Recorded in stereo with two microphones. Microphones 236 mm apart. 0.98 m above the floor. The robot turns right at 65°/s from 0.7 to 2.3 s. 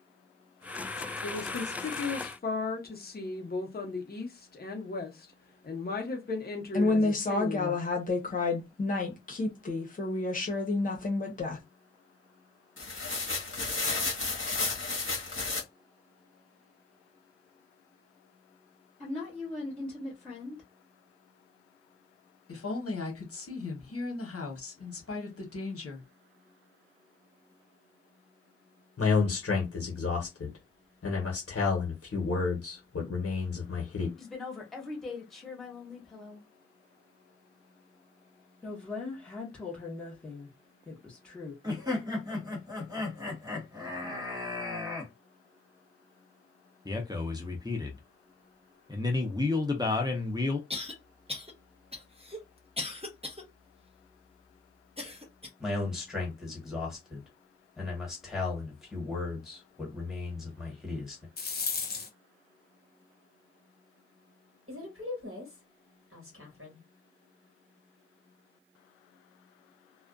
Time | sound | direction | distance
1.2 | a woman speaking | 70° left | 0.8 m
6.7 | a woman speaking | 35° left (ahead or behind) | 0.9 m
12.8 | tearing paper | 55° left (ahead or behind) | 1.2 m
19.0 | a woman speaking | 5° left (ahead or behind) | 0.9 m
22.5 | a woman speaking | 75° left (ahead or behind) | 1.0 m
29.0 | a man speaking | 70° left (ahead or behind) | 1.0 m
34.2 | a woman speaking | centre (ahead or behind) | 0.9 m
38.6 | a woman speaking | 5° left (ahead or behind) | 1.0 m
41.6 | laughter | 15° right (ahead or behind) | 1.3 m
46.9 | a man speaking | 15° right (ahead or behind) | 0.5 m
50.7 | a cough | 25° right (ahead or behind) | 0.7 m
55.6 | a man speaking | centre (ahead or behind) | 1.3 m
61.4 | a rattle | 40° left (ahead or behind) | 0.7 m
64.7 | a woman speaking | 60° right (ahead or behind) | 1.2 m